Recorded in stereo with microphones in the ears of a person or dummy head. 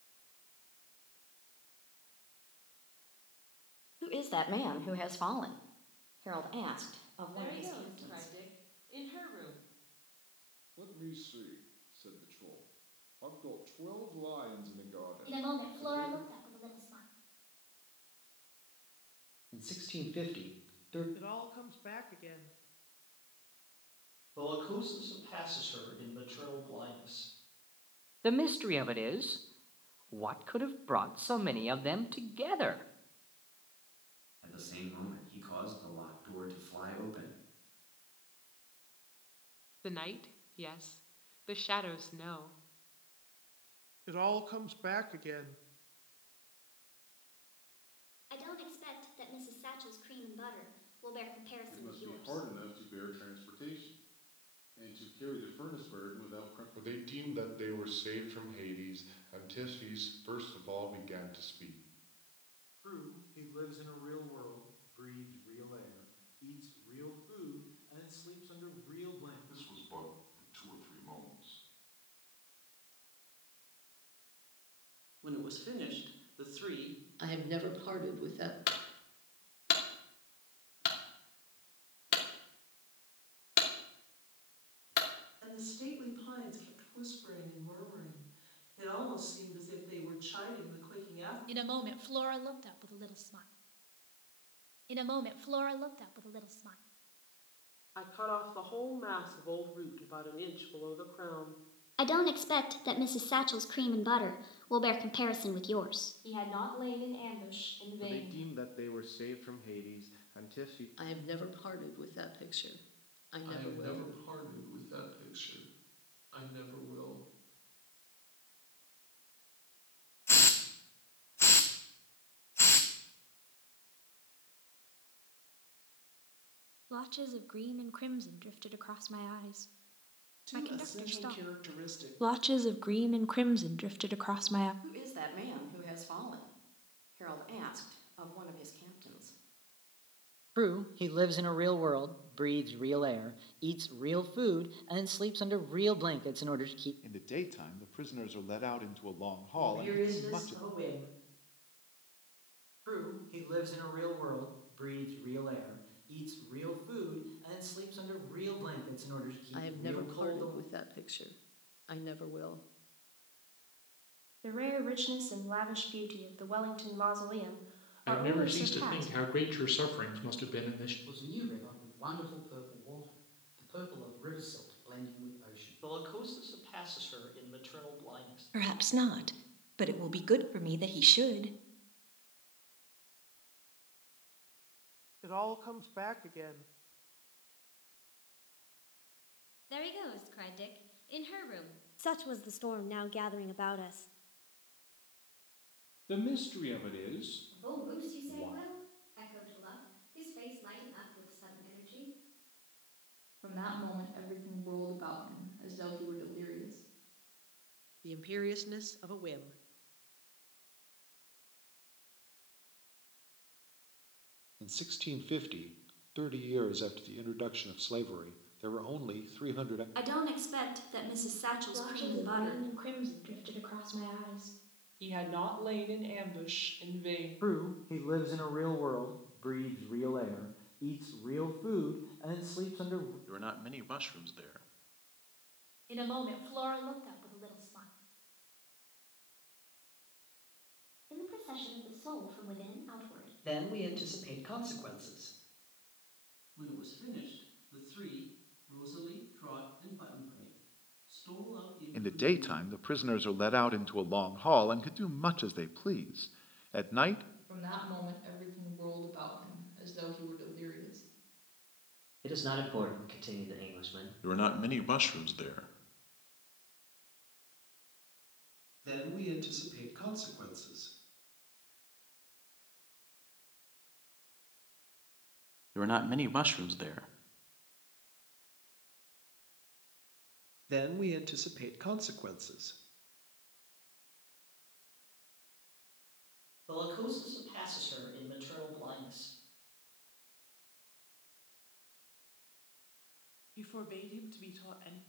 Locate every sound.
4.0 s a woman speaking: 35° left (ahead or behind), 1.5 m; by 8.3 s 40° right (ahead or behind), 3 m
7.3 s a woman speaking: 15° right (ahead or behind), 4 m
10.8 s a man speaking: 55° right (ahead or behind), 1.4 m
15.2 s a woman speaking: 15° right (ahead or behind), 6.5 m
19.5 s a man speaking: 10° left (ahead or behind), 2 m
21.1 s a woman speaking: 45° left (ahead or behind), 1.1 m
24.4 s a man speaking: 5° right (ahead or behind), 5 m
28.2 s a man speaking: 5° right (ahead or behind), 0.9 m
34.4 s a man speaking: 85° right, 5.5 m
39.8 s a woman speaking: 5° left (ahead or behind), 1.0 m
44.1 s a woman speaking: 45° right (ahead or behind), 0.7 m
48.3 s a woman speaking: 40° left (ahead or behind), 3.5 m
51.7 s a man speaking: 25° left (ahead or behind), 2.5 m
56.8 s a man speaking: 40° right (ahead or behind), 4 m
62.8 s a man speaking: 85° left, 3.5 m
69.5 s a man speaking: centre (ahead or behind), 7.5 m
75.2 s a woman speaking: 60° right (ahead or behind), 3.5 m
77.2 s a woman speaking: 55° right (ahead or behind), 3.5 m
78.7 s a clunk: 55° left (ahead or behind), 2.5 m
85.4 s a woman speaking: 60° right (ahead or behind), 8 m
91.5 s a woman speaking: 50° right (ahead or behind), 1.0 m
94.9 s a woman speaking: 45° right (ahead or behind), 0.7 m
98.0 s a woman speaking: 10° left (ahead or behind), 2.5 m
102.0 s a woman speaking: 25° left (ahead or behind), 1.1 m
106.2 s a woman speaking: 30° left (ahead or behind), 3 m
108.0 s a man speaking: 60° left (ahead or behind), 1.1 m
111.0 s a woman speaking: 65° left (ahead or behind), 2.0 m
113.5 s a woman speaking: 75° right (ahead or behind), 6 m
120.3 s a hiss: 15° left (ahead or behind), 1.0 m
126.9 s a woman speaking: 80° right, 0.9 m
130.5 s a woman speaking: 50° right (ahead or behind), 3 m
132.2 s a woman speaking: 5° right (ahead or behind), 0.6 m
134.8 s a woman speaking: 40° right (ahead or behind), 2.5 m
140.6 s a man speaking: 30° right (ahead or behind), 0.9 m
147.0 s a man speaking: 35° left (ahead or behind), 0.9 m
149.6 s a woman speaking: 55° right (ahead or behind), 5.5 m
152.9 s a man speaking: 85° right, 4.5 m
159.5 s a woman speaking: 55° left (ahead or behind), 1.0 m
164.4 s a woman speaking: 30° right (ahead or behind), 1.9 m
168.1 s a man speaking: 50° left (ahead or behind), 2.5 m
171.1 s a man speaking: 20° right (ahead or behind), 5.5 m
175.8 s a man speaking: 5° left (ahead or behind), 4.5 m
178.5 s a woman speaking: 50° right (ahead or behind), 1.3 m
185.2 s a woman speaking: 10° right (ahead or behind), 0.6 m
189.7 s a woman speaking: 55° left (ahead or behind), 2 m
192.0 s a woman speaking: 45° left (ahead or behind), 0.7 m
196.1 s a man speaking: 40° left (ahead or behind), 1.5 m
197.5 s a woman speaking: 50° right (ahead or behind), 5 m
203.4 s a woman speaking: 55° right (ahead or behind), 2 m
208.0 s a woman speaking: 55° right (ahead or behind), 0.8 m
214.6 s a man speaking: 20° right (ahead or behind), 0.8 m
219.9 s a woman speaking: 85° right, 3 m
221.7 s a woman speaking: 35° right (ahead or behind), 3.5 m
225.0 s a woman speaking: 40° right (ahead or behind), 3.5 m
227.4 s a man speaking: 15° left (ahead or behind), 1.5 m
233.3 s a man speaking: 10° right (ahead or behind), 1.0 m
235.9 s a woman speaking: 5° right (ahead or behind), 3.5 m
241.1 s a woman speaking: centre (ahead or behind), 4 m
243.4 s a man speaking: 5° left (ahead or behind), 5.5 m
246.6 s a woman speaking: 50° right (ahead or behind), 8 m
251.9 s a man speaking: 5° left (ahead or behind), 0.7 m
257.5 s a woman speaking: 55° right (ahead or behind), 4 m
262.2 s a man speaking: 30° right (ahead or behind), 1.6 m
264.2 s a man speaking: 40° left (ahead or behind), 1.3 m
268.8 s a man speaking: 85° right, 5.5 m
275.8 s a man speaking: 10° right (ahead or behind), 0.7 m
280.7 s a man speaking: 45° right (ahead or behind), 0.9 m
286.7 s a man speaking: 35° right (ahead or behind), 5.5 m
293.6 s a woman speaking: 50° left (ahead or behind), 2 m